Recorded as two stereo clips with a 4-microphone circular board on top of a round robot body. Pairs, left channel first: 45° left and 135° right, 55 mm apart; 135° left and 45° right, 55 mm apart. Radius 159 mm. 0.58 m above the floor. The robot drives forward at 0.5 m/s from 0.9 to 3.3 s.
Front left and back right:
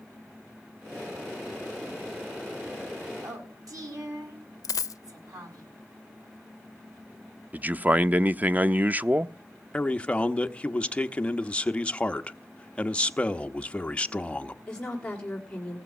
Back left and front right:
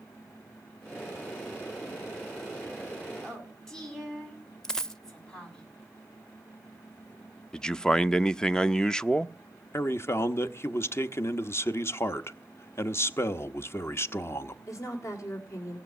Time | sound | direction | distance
3.2 | a woman speaking | 145° right | 7 m
4.6 | a dropped coin | 55° left | 0.5 m
7.5 | a man speaking | 160° right | 0.7 m
9.7 | a man speaking | 110° left | 1.0 m
14.7 | a woman speaking | 120° left | 3.5 m